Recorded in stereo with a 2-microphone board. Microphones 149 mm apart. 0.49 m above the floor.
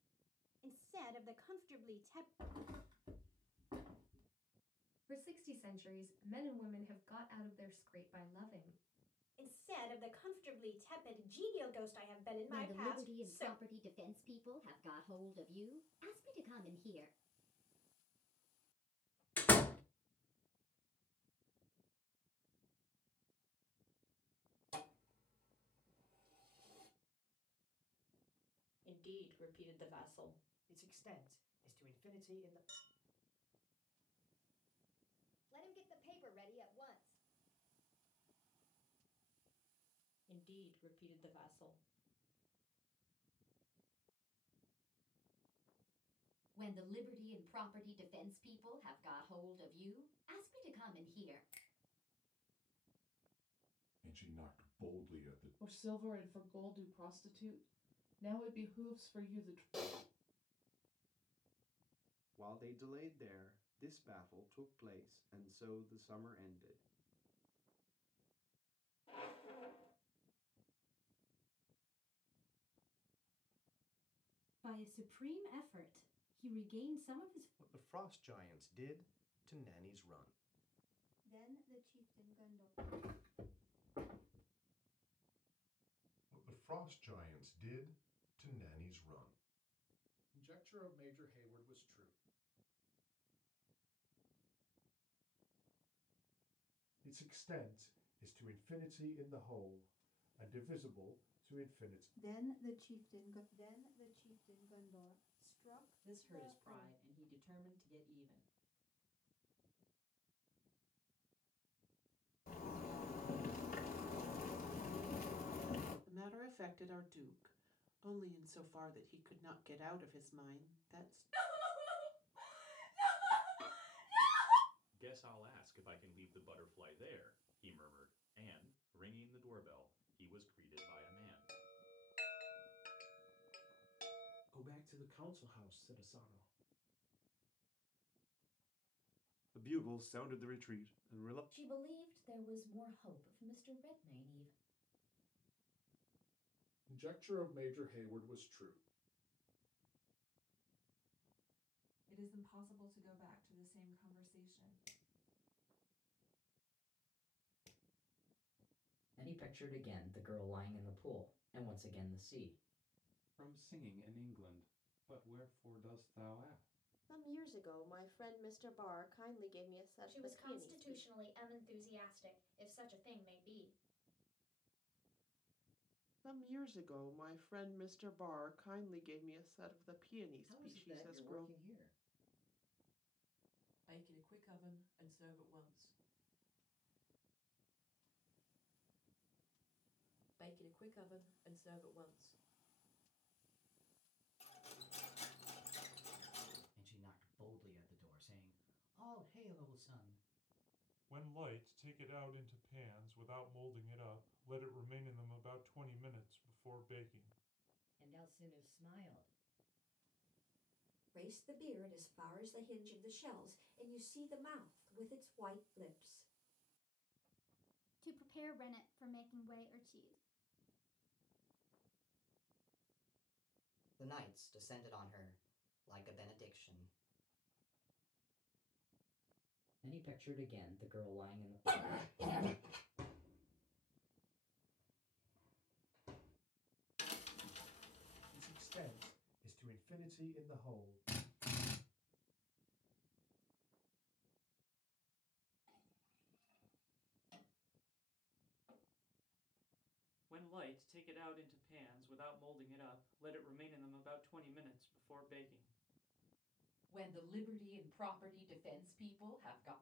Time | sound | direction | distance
0.6 | a woman speaking | 20° right (ahead or behind) | 0.7 m
2.4 | a thud | 30° right (ahead or behind) | 1.6 m
5.1 | a woman speaking | 20° right (ahead or behind) | 3.5 m
9.4 | a woman speaking | 15° left (ahead or behind) | 1.9 m
12.5 | a woman speaking | 55° right (ahead or behind) | 3.5 m
19.4 | a door slam | 10° left (ahead or behind) | 0.6 m
24.7 | a thud | 30° right (ahead or behind) | 4 m
28.9 | a woman speaking | 55° left (ahead or behind) | 1.6 m
30.7 | a man speaking | 55° left (ahead or behind) | 1.7 m
32.7 | a clink | 30° right (ahead or behind) | 1.2 m
35.5 | a woman speaking | 45° left (ahead or behind) | 1.5 m
40.3 | a woman speaking | 40° left (ahead or behind) | 1.3 m
46.6 | a woman speaking | 40° right (ahead or behind) | 2.5 m
51.5 | a finger snap | 35° left (ahead or behind) | 0.6 m
54.0 | a man speaking | 50° right (ahead or behind) | 3 m
55.6 | a woman speaking | 5° right (ahead or behind) | 1.9 m
59.7 | typing on a keyboard | 5° right (ahead or behind) | 1.1 m
62.4 | a man speaking | 20° right (ahead or behind) | 0.9 m
69.1 | a squeak | 35° left (ahead or behind) | 0.8 m
74.6 | a woman speaking | 50° right (ahead or behind) | 3.5 m
77.6 | a man speaking | centre (ahead or behind) | 1.0 m
81.2 | a woman speaking | 35° right (ahead or behind) | 3.5 m
82.8 | a thud | 30° right (ahead or behind) | 3.5 m
86.3 | a man speaking | 40° right (ahead or behind) | 4 m
90.3 | a man speaking | 40° right (ahead or behind) | 4 m
97.0 | a man speaking | 50° right (ahead or behind) | 2 m
102.2 | a woman speaking | 25° left (ahead or behind) | 1.0 m
103.5 | a woman speaking | 40° left (ahead or behind) | 1.5 m
106.0 | a woman speaking | 40° right (ahead or behind) | 3.5 m
112.5 | a zipper | 75° left (ahead or behind) | 1.3 m
116.1 | a woman speaking | 20° right (ahead or behind) | 1.2 m
121.3 | a scream | 5° left (ahead or behind) | 1.1 m
123.6 | a microwave | 10° right (ahead or behind) | 0.6 m
124.9 | a man speaking | 30° right (ahead or behind) | 1.2 m
130.8 | a chime | 65° left (ahead or behind) | 0.9 m
134.5 | a man speaking | 20° right (ahead or behind) | 1.5 m
139.6 | a man speaking | 10° left (ahead or behind) | 0.7 m
141.5 | a woman speaking | 5° left (ahead or behind) | 2 m
146.9 | a man speaking | 30° right (ahead or behind) | 1.7 m
152.1 | a woman speaking | 20° right (ahead or behind) | 3.5 m
154.9 | a finger snap | 50° left (ahead or behind) | 1.7 m
159.2 | a man speaking | 15° left (ahead or behind) | 1.5 m
163.4 | a man speaking | 50° right (ahead or behind) | 2.5 m
167.1 | a woman speaking | 25° left (ahead or behind) | 0.9 m
170.1 | a woman speaking | 35° right (ahead or behind) | 3 m
176.2 | a woman speaking | 5° right (ahead or behind) | 0.7 m
180.5 | a man speaking | 55° right (ahead or behind) | 3.5 m
183.9 | a woman speaking | 25° right (ahead or behind) | 3.5 m
190.4 | a woman speaking | 20° left (ahead or behind) | 1.1 m
194.4 | cutlery clinking | 45° left (ahead or behind) | 0.7 m
196.8 | a man speaking | 50° right (ahead or behind) | 3 m
201.1 | a man speaking | 45° right (ahead or behind) | 1.0 m
208.0 | a woman speaking | 55° right (ahead or behind) | 4 m
211.1 | a woman speaking | 30° right (ahead or behind) | 2 m
218.0 | a woman speaking | 30° left (ahead or behind) | 0.7 m
224.0 | a man speaking | 25° left (ahead or behind) | 1.7 m
229.8 | a man speaking | 35° right (ahead or behind) | 1.0 m
231.7 | a dog barking | 40° right (ahead or behind) | 3.5 m
233.0 | a thud | 20° right (ahead or behind) | 3 m
237.0 | a crack | 50° left (ahead or behind) | 1.0 m
238.3 | a man speaking | 35° right (ahead or behind) | 4 m
241.1 | a drill | 15° left (ahead or behind) | 1.1 m
245.7 | a clink | 30° right (ahead or behind) | 2.5 m
250.3 | a man speaking | 5° right (ahead or behind) | 1.4 m
256.9 | a woman speaking | 10° right (ahead or behind) | 2.5 m